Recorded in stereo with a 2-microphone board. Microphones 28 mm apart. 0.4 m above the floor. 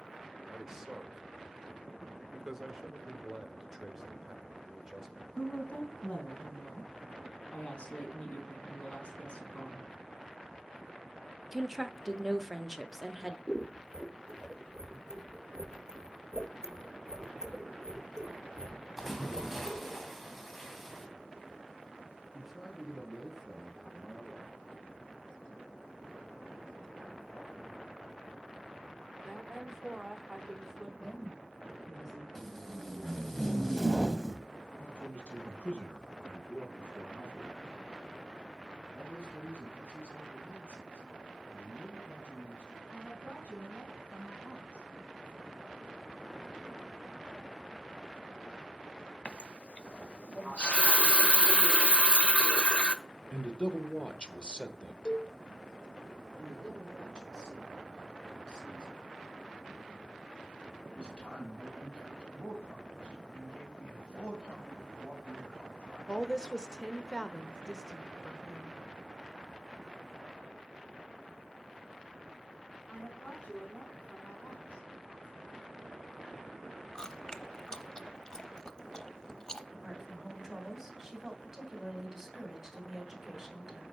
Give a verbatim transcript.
That is so. Because I should have been glad to trace the path of the adjustment. We were both glad, you know. I asked late immediately from the last lesson on. Contracted no friendships and had And a double watch was set there. All this was ten fathoms distant from him. I have brought you a letter from my house. Apart from home troubles, she felt particularly discouraged in the education task.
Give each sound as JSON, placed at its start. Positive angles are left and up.
{"t": 0.5, "sound": "a man speaking", "side_deg": -15, "distance_m": 1.2}
{"t": 5.4, "sound": "a woman speaking", "side_deg": 50, "distance_m": 3.5}
{"t": 11.5, "sound": "a woman speaking", "side_deg": -5, "distance_m": 0.8}
{"t": 13.5, "sound": "scissors", "side_deg": 20, "distance_m": 1.0}
{"t": 19.0, "sound": "a splash", "side_deg": 0, "distance_m": 3.0}
{"t": 22.3, "sound": "a man speaking", "side_deg": -5, "distance_m": 3.0}
{"t": 29.2, "sound": "a woman speaking", "side_deg": -15, "distance_m": 1.0}
{"t": 31.0, "sound": "a woman speaking", "side_deg": 10, "distance_m": 1.2}
{"t": 32.4, "sound": "tape being pulled", "side_deg": 15, "distance_m": 1.0}
{"t": 34.8, "sound": "a man speaking", "side_deg": 60, "distance_m": 3.0}
{"t": 38.9, "sound": "a man speaking", "side_deg": 50, "distance_m": 4.0}
{"t": 42.9, "sound": "a woman speaking", "side_deg": 65, "distance_m": 3.0}
{"t": 49.2, "sound": "a running tap", "side_deg": 50, "distance_m": 0.7}
{"t": 53.3, "sound": "a man speaking", "side_deg": 40, "distance_m": 1.1}
{"t": 55.0, "sound": "a cowbell", "side_deg": 25, "distance_m": 1.5}
{"t": 56.4, "sound": "a man speaking", "side_deg": 25, "distance_m": 5.0}
{"t": 60.9, "sound": "a man speaking", "side_deg": 30, "distance_m": 5.5}
{"t": 66.1, "sound": "a woman speaking", "side_deg": 25, "distance_m": 0.9}
{"t": 72.9, "sound": "a woman speaking", "side_deg": 70, "distance_m": 3.5}
{"t": 77.0, "sound": "chewing", "side_deg": 20, "distance_m": 0.7}
{"t": 79.7, "sound": "a woman speaking", "side_deg": -5, "distance_m": 2.5}